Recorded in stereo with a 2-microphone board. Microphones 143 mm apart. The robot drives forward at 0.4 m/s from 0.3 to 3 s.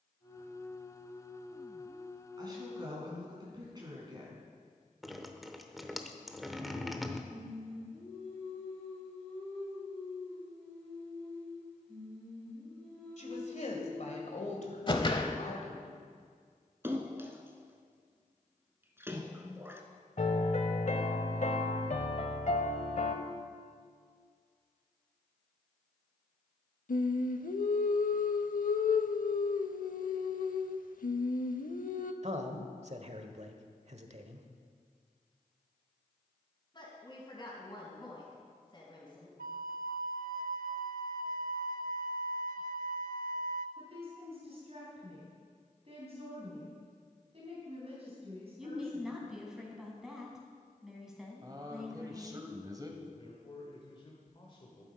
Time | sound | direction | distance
2.4 | a woman speaking | 30° right (ahead or behind) | 4.5 m
5.0 | dripping | centre (ahead or behind) | 0.8 m
7.3 | singing | 10° left (ahead or behind) | 5 m
13.2 | a woman speaking | 55° left (ahead or behind) | 2 m
14.9 | a whoosh | 35° left (ahead or behind) | 1.0 m
16.8 | a splash | 15° right (ahead or behind) | 1.2 m
20.2 | a piano | 55° left (ahead or behind) | 0.9 m
26.9 | singing | 70° left (ahead or behind) | 0.6 m
32.2 | a man speaking | 50° right (ahead or behind) | 1.2 m
36.7 | a woman speaking | 30° left (ahead or behind) | 3 m
39.4 | a flute | 70° right (ahead or behind) | 0.5 m
43.8 | a woman speaking | 45° right (ahead or behind) | 3 m
48.6 | a woman speaking | 5° right (ahead or behind) | 3 m
51.4 | a man speaking | 25° right (ahead or behind) | 1.9 m
53.1 | a man speaking | 35° left (ahead or behind) | 1.5 m